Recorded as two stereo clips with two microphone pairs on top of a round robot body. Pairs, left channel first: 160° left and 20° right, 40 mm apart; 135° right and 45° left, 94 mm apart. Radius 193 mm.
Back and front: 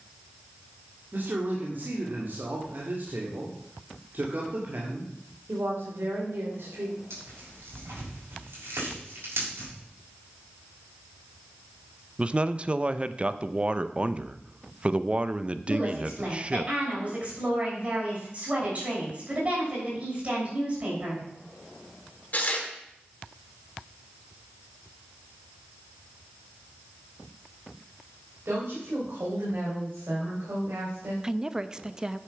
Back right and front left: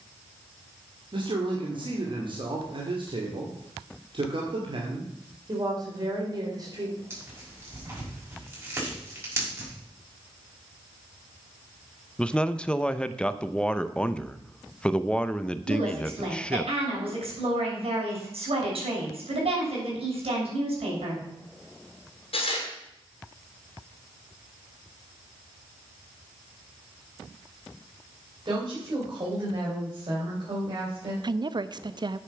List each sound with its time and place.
1.1 s a man speaking: 15° left, 2 m
5.5 s a woman speaking: straight ahead, 4 m
7.1 s tearing paper: 15° right, 5.5 m
12.2 s a man speaking: 55° right, 0.8 m
15.7 s a woman speaking: 35° left, 6.5 m
22.3 s tearing paper: 150° right, 3 m
28.4 s a woman speaking: 5° left, 3.5 m
31.2 s a woman speaking: 55° left, 0.8 m